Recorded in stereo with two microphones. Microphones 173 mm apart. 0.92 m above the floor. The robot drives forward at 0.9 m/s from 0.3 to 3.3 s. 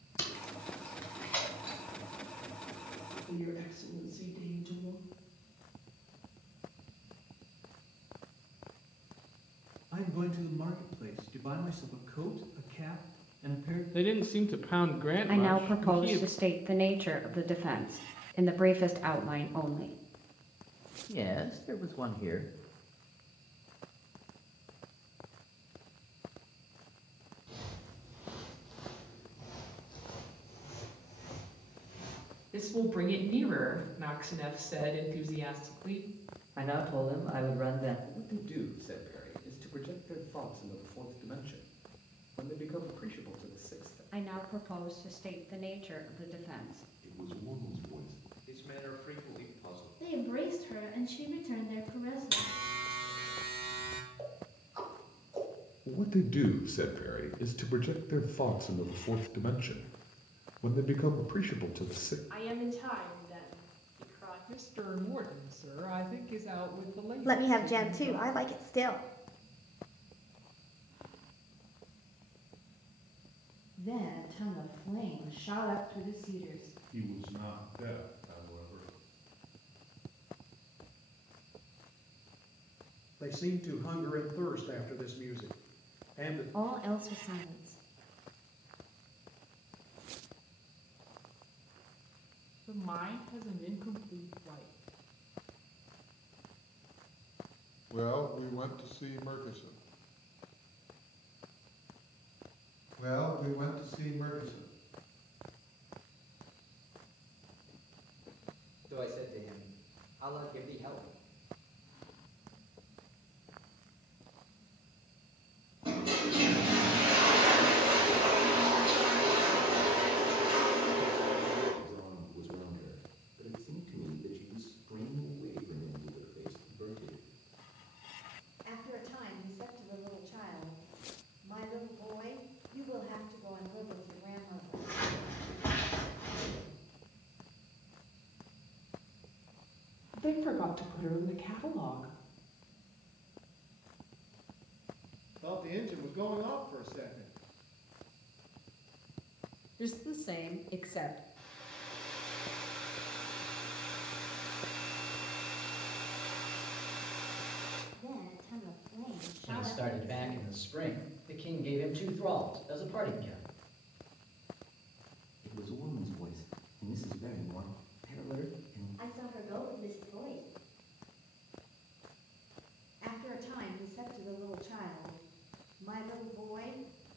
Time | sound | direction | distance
0.2 | tape being pulled | 15° left (ahead or behind) | 1.3 m
1.7 | cutlery clinking | 70° left (ahead or behind) | 3 m
3.3 | a woman speaking | 30° left (ahead or behind) | 4 m
9.9 | a man speaking | 40° right (ahead or behind) | 1.3 m
13.9 | a man speaking | 10° left (ahead or behind) | 0.6 m
15.3 | a woman speaking | 10° right (ahead or behind) | 0.7 m
21.1 | a man speaking | 15° left (ahead or behind) | 0.6 m
27.5 | footsteps | 30° right (ahead or behind) | 1.3 m
32.5 | a woman speaking | 10° right (ahead or behind) | 2 m
36.6 | a man speaking | 15° right (ahead or behind) | 1.5 m
38.0 | a man speaking | 10° left (ahead or behind) | 1.4 m
44.1 | a woman speaking | 5° right (ahead or behind) | 0.8 m
47.0 | a man speaking | 45° right (ahead or behind) | 2.5 m
48.5 | a man speaking | 80° left | 1.7 m
50.0 | a woman speaking | 60° left (ahead or behind) | 1.9 m
52.3 | a buzzer | 30° right (ahead or behind) | 1.1 m
54.2 | ticking | 20° right (ahead or behind) | 2 m
55.9 | a man speaking | 50° left (ahead or behind) | 0.8 m
62.3 | a woman speaking | centre (ahead or behind) | 2 m
64.5 | a woman speaking | 40° right (ahead or behind) | 0.8 m
67.2 | a woman speaking | 20° left (ahead or behind) | 0.7 m
73.8 | a woman speaking | 25° left (ahead or behind) | 1.0 m
76.9 | a man speaking | 60° right (ahead or behind) | 1.5 m
83.2 | a man speaking | 15° left (ahead or behind) | 0.8 m
86.5 | a woman speaking | 10° right (ahead or behind) | 0.8 m
92.7 | a woman speaking | centre (ahead or behind) | 0.7 m
97.9 | a man speaking | 35° left (ahead or behind) | 0.8 m
103.0 | a man speaking | 80° left | 3 m
108.9 | a man speaking | 60° right (ahead or behind) | 2.5 m
115.8 | a toilet flushing | 30° right (ahead or behind) | 3 m
121.8 | a man speaking | 60° right (ahead or behind) | 2.5 m
128.6 | a woman speaking | 75° right (ahead or behind) | 2.5 m
134.7 | scissors | 15° left (ahead or behind) | 3 m
140.2 | a woman speaking | 30° left (ahead or behind) | 1.4 m
145.4 | a man speaking | 65° right (ahead or behind) | 1.2 m
149.8 | a woman speaking | 25° left (ahead or behind) | 0.7 m
151.4 | a hair dryer | 5° left (ahead or behind) | 1.1 m
157.9 | a woman speaking | 25° right (ahead or behind) | 1.6 m
159.5 | a man speaking | 5° left (ahead or behind) | 4 m
165.4 | a man speaking | 25° left (ahead or behind) | 1.6 m
169.0 | a woman speaking | 30° right (ahead or behind) | 4 m
173.0 | a woman speaking | 65° right (ahead or behind) | 1.4 m